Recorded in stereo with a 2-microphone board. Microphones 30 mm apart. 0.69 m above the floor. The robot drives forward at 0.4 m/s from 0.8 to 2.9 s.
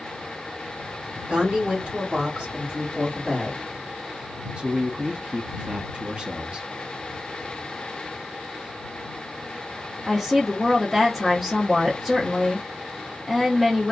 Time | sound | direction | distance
1.3 | a woman speaking | 40° right (ahead or behind) | 1.2 m
4.6 | a man speaking | 30° right (ahead or behind) | 0.6 m
10.1 | a woman speaking | 5° right (ahead or behind) | 0.8 m